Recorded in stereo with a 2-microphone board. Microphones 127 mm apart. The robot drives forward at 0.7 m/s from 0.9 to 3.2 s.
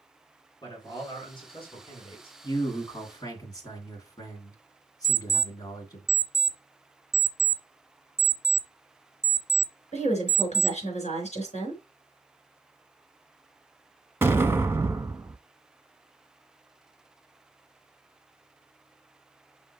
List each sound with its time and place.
0.6 s a man speaking: 40° left (ahead or behind), 3 m; by 2.3 s 50° left (ahead or behind), 2.5 m
2.4 s a man speaking: 35° left (ahead or behind), 2.5 m; by 6.0 s 30° left (ahead or behind), 3 m
5.0 s an alarm clock: 25° left (ahead or behind), 0.9 m
9.9 s a woman speaking: 65° left (ahead or behind), 4 m
14.2 s an explosion: 20° right (ahead or behind), 0.7 m